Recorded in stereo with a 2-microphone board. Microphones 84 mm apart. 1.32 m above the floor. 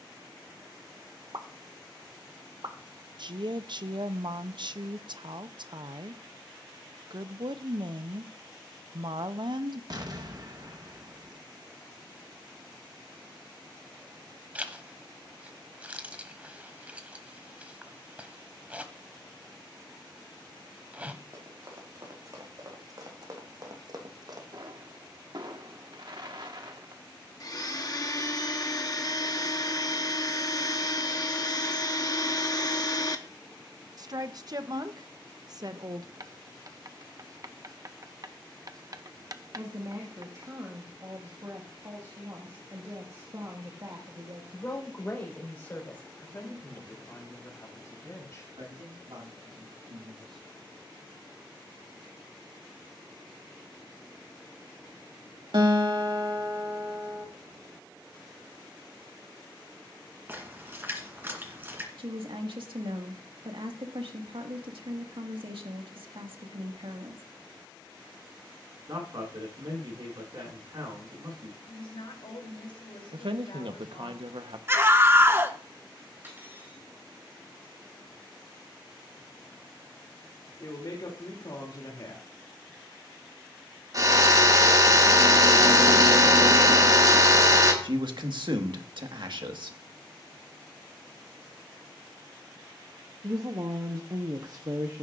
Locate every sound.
1.3 s a pop: 65° right (ahead or behind), 1.7 m
3.2 s a woman speaking: 65° right (ahead or behind), 0.7 m
9.9 s an explosion: 50° right (ahead or behind), 1.2 m
14.6 s a zipper: 15° right (ahead or behind), 1.2 m
21.3 s running footsteps: 40° right (ahead or behind), 5.5 m; by 24.4 s 55° right (ahead or behind), 3 m
24.5 s a pop: 60° right (ahead or behind), 1.4 m
27.4 s a blender: 45° left (ahead or behind), 1.0 m
34.0 s a woman speaking: 50° right (ahead or behind), 0.9 m
36.2 s writing: 45° right (ahead or behind), 0.7 m
39.5 s a woman speaking: 40° right (ahead or behind), 1.8 m
44.5 s a woman speaking: 25° left (ahead or behind), 4.5 m
46.2 s a woman speaking: 35° left (ahead or behind), 4.5 m
48.5 s a man speaking: 70° right (ahead or behind), 9 m
55.5 s a guitar: 65° right (ahead or behind), 2.5 m
60.3 s a splash: 25° right (ahead or behind), 2.5 m
62.0 s a woman speaking: 80° right, 1.9 m
68.9 s a man speaking: 45° right (ahead or behind), 10 m
71.7 s a woman speaking: 85° left, 6 m
73.1 s a woman speaking: 75° right (ahead or behind), 1.1 m
74.7 s a scream: 30° right (ahead or behind), 1.4 m
76.2 s cutlery clinking: 25° right (ahead or behind), 4.5 m
80.6 s a man speaking: 55° left (ahead or behind), 3 m
83.9 s a drill: 45° right (ahead or behind), 3.5 m
87.8 s a man speaking: 65° right (ahead or behind), 1.6 m
93.2 s a woman speaking: 45° right (ahead or behind), 0.9 m